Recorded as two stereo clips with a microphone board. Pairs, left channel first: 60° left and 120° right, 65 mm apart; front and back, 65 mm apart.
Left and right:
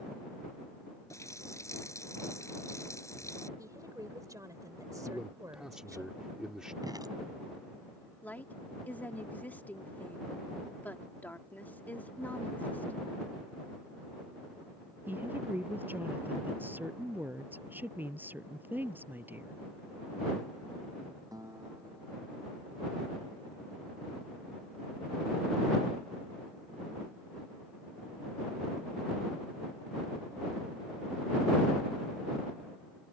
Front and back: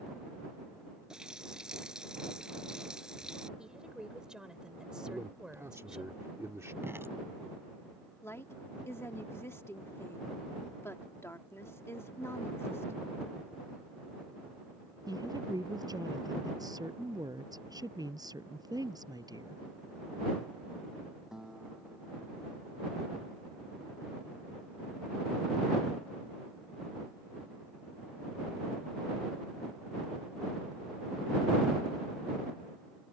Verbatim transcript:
He had agreed with Jonathan that certain words should in the light is an existing thing, but darkness is non-existent. He had agreed with Jonathan that certain words should mean certain things, my dear.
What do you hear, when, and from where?
1.1 s a running tap: 100° left
3.6 s a woman speaking: 100° right
5.0 s a man speaking: 165° left
6.8 s dripping: 130° right
8.2 s a woman speaking: 10° left
15.1 s a woman speaking: straight behind
21.3 s a guitar: 100° right